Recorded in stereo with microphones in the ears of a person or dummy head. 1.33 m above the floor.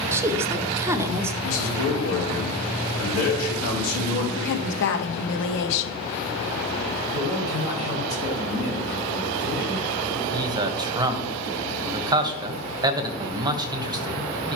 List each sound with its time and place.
0.1 s a woman speaking: 10° right (ahead or behind), 0.8 m
1.4 s a man speaking: 85° left, 3 m
4.4 s a woman speaking: 65° left (ahead or behind), 1.8 m
7.1 s a man speaking: 50° left (ahead or behind), 5.5 m
10.3 s a man speaking: 15° right (ahead or behind), 1.3 m